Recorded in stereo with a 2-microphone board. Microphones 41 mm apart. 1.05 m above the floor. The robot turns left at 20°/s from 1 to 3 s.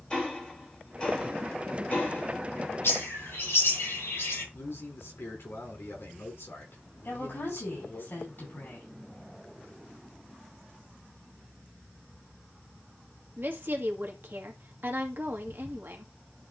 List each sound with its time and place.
0.1 s ticking: 25° left (ahead or behind), 6.5 m; by 2.4 s 50° left (ahead or behind), 6.5 m
2.8 s a bird: 70° left (ahead or behind), 5.5 m; by 4.4 s 75° left (ahead or behind), 5.5 m
4.5 s a man speaking: 75° left (ahead or behind), 4.5 m
7.0 s a woman speaking: 50° left (ahead or behind), 7 m
13.4 s a woman speaking: 55° right (ahead or behind), 2 m